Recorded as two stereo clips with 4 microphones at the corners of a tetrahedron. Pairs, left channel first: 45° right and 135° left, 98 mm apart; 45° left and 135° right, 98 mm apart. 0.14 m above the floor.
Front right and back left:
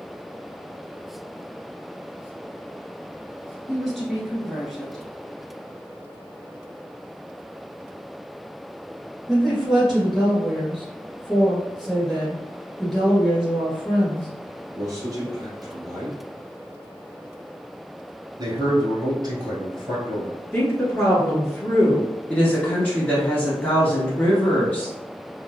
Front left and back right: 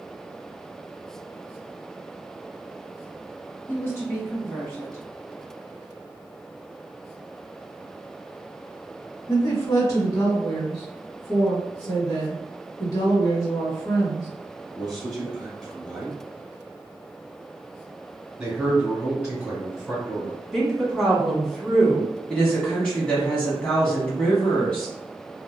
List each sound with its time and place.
3.7 s a woman speaking: 50° left, 1.1 m
9.3 s a woman speaking: 40° left, 1.9 m
14.7 s a man speaking: 135° left, 1.4 m
18.4 s a man speaking: 150° left, 1.6 m
20.5 s a woman speaking: 40° right, 1.2 m
22.3 s a woman speaking: 15° right, 1.1 m